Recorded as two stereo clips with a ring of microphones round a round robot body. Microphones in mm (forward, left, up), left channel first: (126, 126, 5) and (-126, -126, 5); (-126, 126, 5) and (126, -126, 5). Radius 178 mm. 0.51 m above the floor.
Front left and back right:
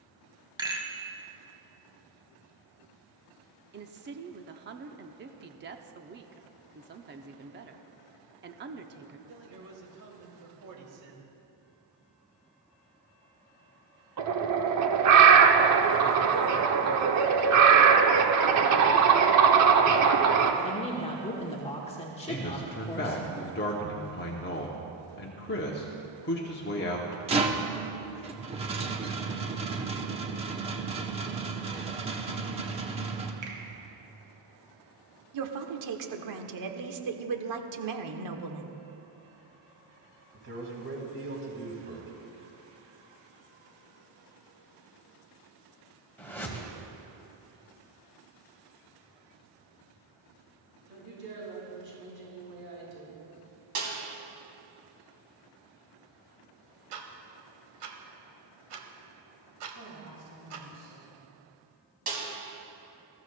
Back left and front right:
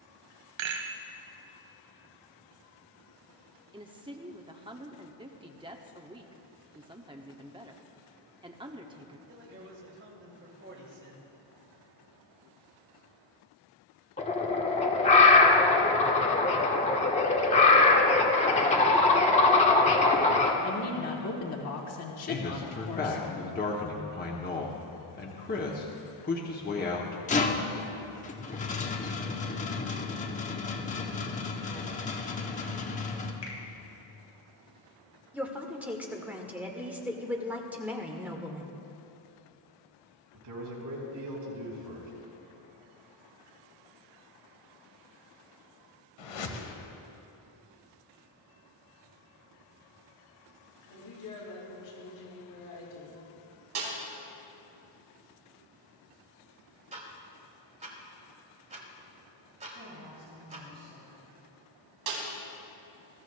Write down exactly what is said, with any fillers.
In a city with one hundred fifty deaths a week, and sometimes even better, an undertaker... I feel like it was atonement for forty, Sid. Amos turned back into the darkening behind Noel, and Chris pushed his way out toward him. Your father takes for granted, at least, that you would like to marry a nobleman. But there was a great deal to do first. Don't you dare let them change any way I do.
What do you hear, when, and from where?
0.6 s a rattle: 55° right, 1.1 m
3.7 s a woman speaking: 110° right, 0.8 m
9.3 s a man speaking: 100° right, 3 m
14.2 s a bird: 160° right, 1.1 m
20.6 s a woman speaking: 110° left, 1.3 m
22.3 s a man speaking: 85° left, 1.0 m
27.3 s a rattle: 175° left, 0.9 m
33.4 s a finger snap: 175° right, 3 m
35.3 s a woman speaking: 130° right, 1.2 m
40.3 s a man speaking: 80° right, 4 m
46.2 s a whoosh: 130° left, 1.6 m
50.9 s a woman speaking: 165° left, 4.5 m
53.8 s a snare drum: 95° right, 4 m
56.9 s ticking: 115° right, 1.4 m
59.7 s a woman speaking: 90° right, 3.5 m
62.1 s a snare drum: 70° right, 5 m